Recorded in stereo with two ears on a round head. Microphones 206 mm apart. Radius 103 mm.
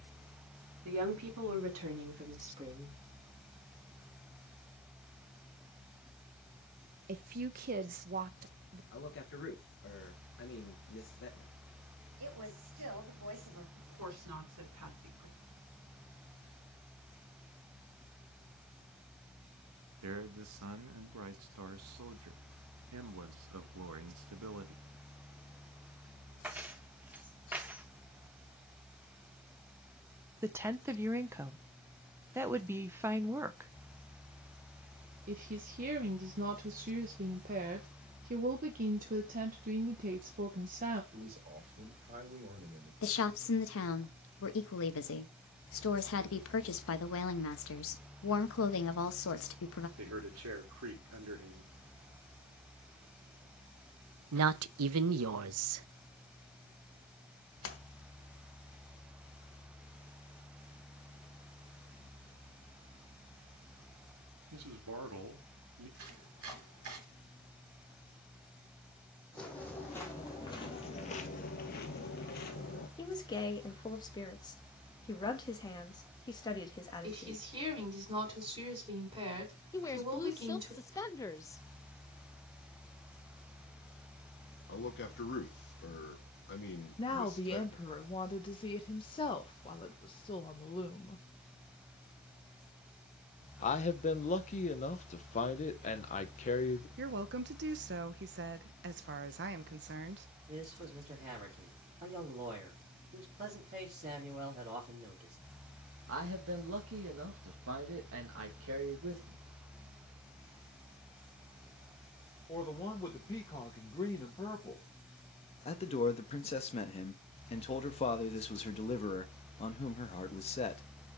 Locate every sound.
0.8 s a woman speaking: 80° right, 3 m; by 3.0 s 10° right (ahead or behind), 1.8 m
7.1 s a woman speaking: 40° right (ahead or behind), 0.7 m
8.9 s a man speaking: 50° left (ahead or behind), 1.1 m
12.2 s a woman speaking: 80° right, 3.5 m
13.8 s a woman speaking: 80° right, 3.5 m
20.0 s a man speaking: 70° right (ahead or behind), 0.9 m
26.4 s keys jangling: 5° right (ahead or behind), 0.5 m
30.4 s a woman speaking: 10° right (ahead or behind), 0.6 m
35.3 s a woman speaking: 35° right (ahead or behind), 0.9 m
41.1 s a man speaking: 40° right (ahead or behind), 3 m
43.0 s a woman speaking: 65° left (ahead or behind), 1.1 m
50.0 s a man speaking: 70° right (ahead or behind), 3 m
54.3 s a woman speaking: 70° right (ahead or behind), 0.6 m
57.6 s a splash: 60° left (ahead or behind), 1.2 m
64.5 s a man speaking: 80° right, 1.8 m
66.0 s chopping: 75° right (ahead or behind), 3.5 m
69.4 s footsteps: 5° left (ahead or behind), 2.5 m; by 72.9 s 40° left (ahead or behind), 2.0 m
73.0 s a woman speaking: 20° left (ahead or behind), 1.4 m
77.0 s a woman speaking: 20° right (ahead or behind), 3.5 m
79.7 s a woman speaking: 15° left (ahead or behind), 0.6 m
84.7 s a man speaking: 50° left (ahead or behind), 1.7 m
87.0 s a woman speaking: 20° left (ahead or behind), 0.8 m
93.6 s a man speaking: 30° left (ahead or behind), 0.9 m
97.0 s a woman speaking: 50° right (ahead or behind), 0.8 m
100.5 s a man speaking: 30° right (ahead or behind), 3 m
106.1 s a man speaking: 60° right (ahead or behind), 1.7 m
112.5 s a man speaking: 15° left (ahead or behind), 1.7 m
115.7 s a man speaking: 25° left (ahead or behind), 0.9 m